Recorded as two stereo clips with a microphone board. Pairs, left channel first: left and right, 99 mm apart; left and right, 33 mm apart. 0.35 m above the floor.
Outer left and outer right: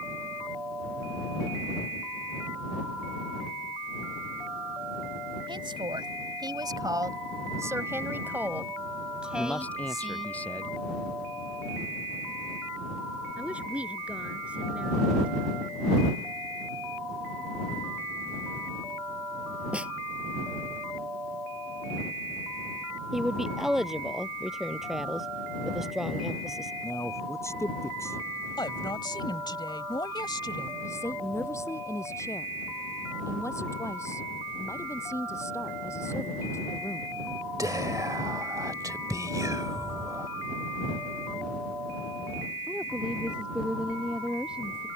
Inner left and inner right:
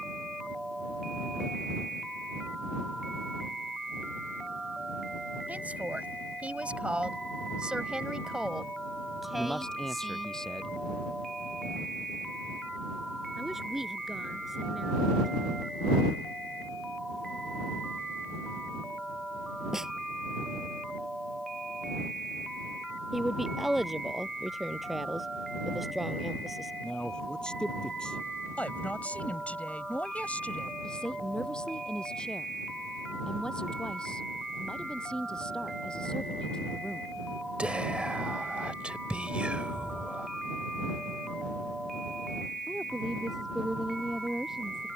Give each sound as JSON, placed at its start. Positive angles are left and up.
{"t": 5.5, "sound": "a woman speaking", "side_deg": -55}
{"t": 9.4, "sound": "a man speaking", "side_deg": 15}
{"t": 13.4, "sound": "a woman speaking", "side_deg": -10}
{"t": 19.7, "sound": "a snare drum", "side_deg": -10}
{"t": 23.1, "sound": "a woman speaking", "side_deg": -5}
{"t": 26.8, "sound": "a man speaking", "side_deg": 30}
{"t": 28.6, "sound": "a woman speaking", "side_deg": 45}
{"t": 30.8, "sound": "a woman speaking", "side_deg": 30}
{"t": 37.6, "sound": "whispering", "side_deg": -35}
{"t": 42.7, "sound": "a woman speaking", "side_deg": -10}